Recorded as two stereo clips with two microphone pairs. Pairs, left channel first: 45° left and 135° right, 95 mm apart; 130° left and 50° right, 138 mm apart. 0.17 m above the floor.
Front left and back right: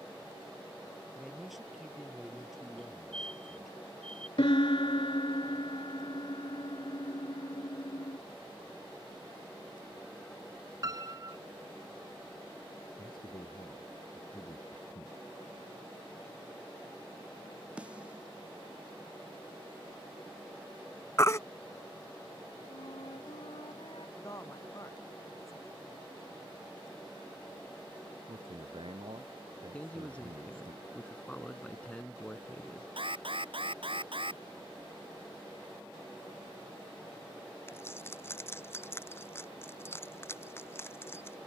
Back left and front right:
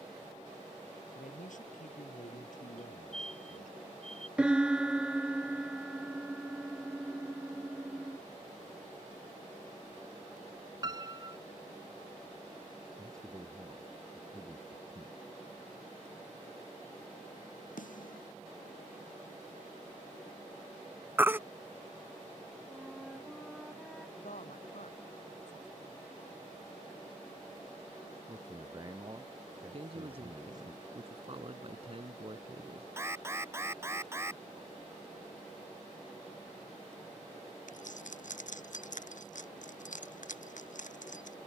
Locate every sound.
1.1 s a man speaking: 135° left
2.8 s a fire alarm: 145° right
4.4 s a piano: 35° left
10.8 s a piano: 100° right
13.0 s a man speaking: 10° left
17.8 s a snare drum: 145° left
21.2 s a baby crying: 15° left
22.7 s a flute: 40° left
24.2 s a woman speaking: 100° left
28.3 s a man speaking: 110° right
29.7 s a man speaking: 30° right
33.0 s an alarm: 120° right
37.7 s keys jangling: 110° left